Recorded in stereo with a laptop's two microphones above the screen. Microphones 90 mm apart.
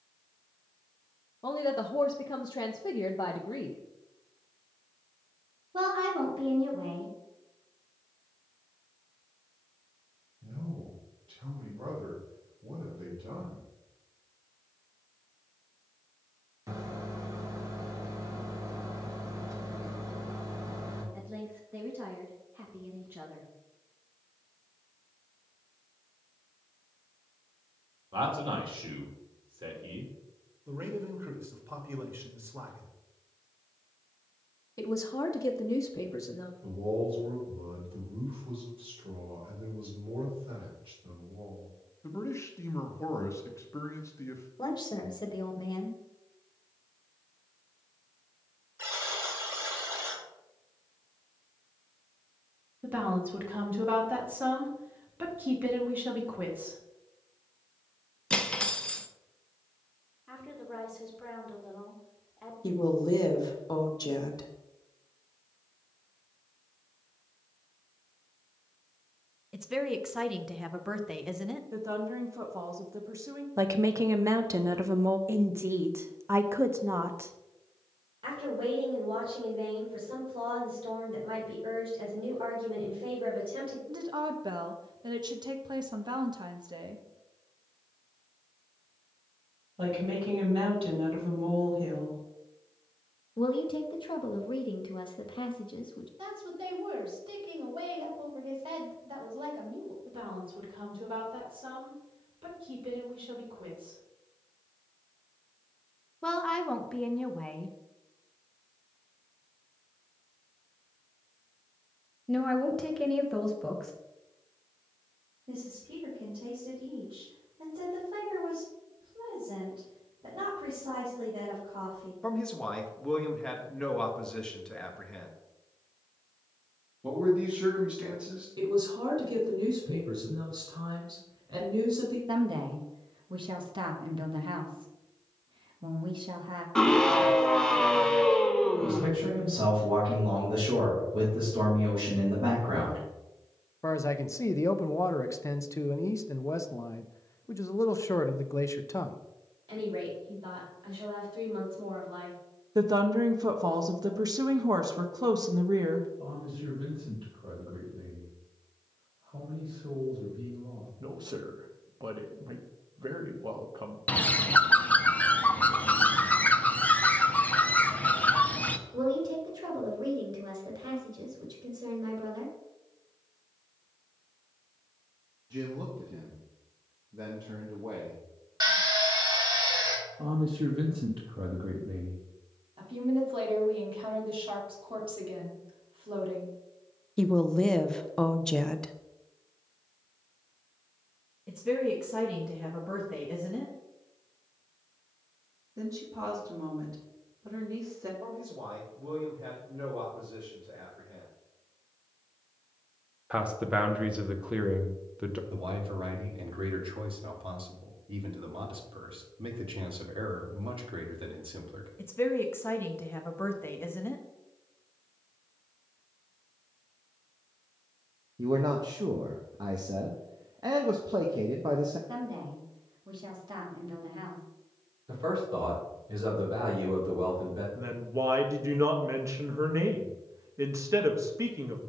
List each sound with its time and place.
1.4 s a woman speaking: 45° left (ahead or behind), 0.6 m
5.7 s a woman speaking: 80° right, 2.5 m
10.4 s a man speaking: 70° right (ahead or behind), 3 m
16.7 s a microwave: 35° right (ahead or behind), 1.1 m
21.1 s a woman speaking: 20° right (ahead or behind), 1.6 m
28.1 s a man speaking: 65° right (ahead or behind), 2.5 m
30.7 s a man speaking: 30° right (ahead or behind), 1.7 m
34.8 s a woman speaking: 35° left (ahead or behind), 1.2 m
36.6 s a man speaking: 80° right, 3 m
42.0 s a man speaking: 30° left (ahead or behind), 0.9 m
44.6 s a woman speaking: 50° left (ahead or behind), 1.1 m
48.8 s a buzzer: 25° right (ahead or behind), 1.7 m
52.8 s a woman speaking: 20° right (ahead or behind), 1.1 m
58.3 s cutlery clinking: 10° left (ahead or behind), 0.7 m
60.3 s a woman speaking: centre (ahead or behind), 1.9 m
62.6 s a woman speaking: 45° left (ahead or behind), 1.4 m
69.5 s a woman speaking: 5° right (ahead or behind), 0.6 m
71.7 s a woman speaking: 35° right (ahead or behind), 0.9 m
73.6 s a woman speaking: 35° right (ahead or behind), 0.6 m
75.3 s a woman speaking: 30° right (ahead or behind), 0.9 m
78.2 s a woman speaking: 80° right, 3.5 m
83.9 s a woman speaking: 50° right (ahead or behind), 0.8 m
89.8 s a woman speaking: 80° right, 4 m
93.4 s a woman speaking: 60° left (ahead or behind), 0.7 m
96.2 s a woman speaking: 70° right (ahead or behind), 3 m
100.0 s a woman speaking: 75° right (ahead or behind), 3.5 m
106.2 s a woman speaking: 10° left (ahead or behind), 0.8 m
112.3 s a woman speaking: 5° left (ahead or behind), 0.8 m
115.5 s a woman speaking: 80° right, 3 m
122.2 s a man speaking: 10° left (ahead or behind), 1.0 m
127.0 s a man speaking: 10° right (ahead or behind), 1.3 m
128.6 s a woman speaking: 55° right (ahead or behind), 4 m
132.3 s a woman speaking: 60° right (ahead or behind), 1.0 m
136.8 s a scream: 5° left (ahead or behind), 0.8 m
138.8 s a man speaking: 75° right (ahead or behind), 3 m
143.8 s a man speaking: 35° left (ahead or behind), 0.6 m
149.7 s a woman speaking: 70° right (ahead or behind), 4 m
152.8 s a woman speaking: 45° right (ahead or behind), 0.7 m
156.2 s a man speaking: 80° right, 3 m
161.0 s a man speaking: 50° right (ahead or behind), 1.0 m
164.1 s a bird: 15° left (ahead or behind), 0.5 m
168.9 s a woman speaking: 50° right (ahead or behind), 3.5 m
175.5 s a man speaking: 45° right (ahead or behind), 1.5 m
178.6 s a drill: 50° right (ahead or behind), 2.5 m
180.2 s a man speaking: 65° right (ahead or behind), 1.0 m
182.8 s a woman speaking: 75° right (ahead or behind), 2.5 m
187.2 s a woman speaking: 5° left (ahead or behind), 0.6 m
191.5 s a woman speaking: 5° right (ahead or behind), 1.2 m
195.8 s a woman speaking: 40° right (ahead or behind), 1.9 m
198.2 s a man speaking: 75° right (ahead or behind), 2.5 m
203.3 s a man speaking: 10° right (ahead or behind), 0.7 m
205.5 s a man speaking: 75° right (ahead or behind), 1.6 m
212.0 s a woman speaking: 25° left (ahead or behind), 0.8 m
218.4 s a man speaking: 45° right (ahead or behind), 0.5 m
222.1 s a woman speaking: 55° right (ahead or behind), 1.8 m
225.1 s a man speaking: 70° right (ahead or behind), 4 m
227.8 s a woman speaking: 35° right (ahead or behind), 1.3 m